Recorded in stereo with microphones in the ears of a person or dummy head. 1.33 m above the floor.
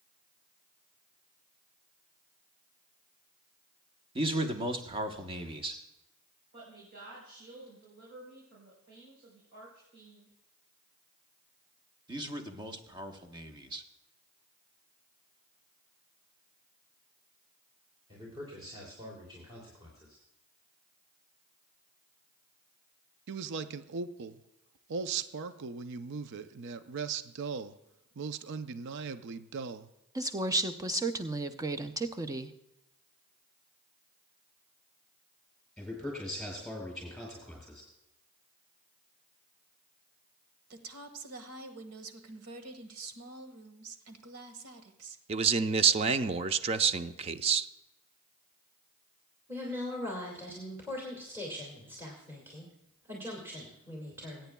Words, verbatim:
These were the most powerful navies. But may God shield and deliver me from the fangs of the archfiend. These were the most powerful navies. Every purchase has far-reaching consequences. He was like an opal, all sparkle when you move it, and at rest dull, most undeniably dull. His worship was certainly of great antiquity. Every purchase has far-reaching consequences. The tops of the high windows were converted into small rooms and glass attics. It was in Miss Langmore's dressing case. We have now arrived at an important station in staff making, a junction, we may term it.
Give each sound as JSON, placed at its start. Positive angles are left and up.
{"t": 4.2, "sound": "a man speaking", "side_deg": -30, "distance_m": 1.0}
{"t": 6.5, "sound": "a woman speaking", "side_deg": -65, "distance_m": 4.0}
{"t": 12.1, "sound": "a man speaking", "side_deg": -25, "distance_m": 1.2}
{"t": 18.1, "sound": "a man speaking", "side_deg": -25, "distance_m": 3.0}
{"t": 23.3, "sound": "a man speaking", "side_deg": -65, "distance_m": 0.6}
{"t": 30.1, "sound": "a woman speaking", "side_deg": -20, "distance_m": 0.6}
{"t": 35.8, "sound": "a man speaking", "side_deg": 0, "distance_m": 5.0}
{"t": 40.7, "sound": "a woman speaking", "side_deg": -75, "distance_m": 1.6}
{"t": 45.3, "sound": "a man speaking", "side_deg": -30, "distance_m": 0.5}
{"t": 49.5, "sound": "a woman speaking", "side_deg": -15, "distance_m": 2.0}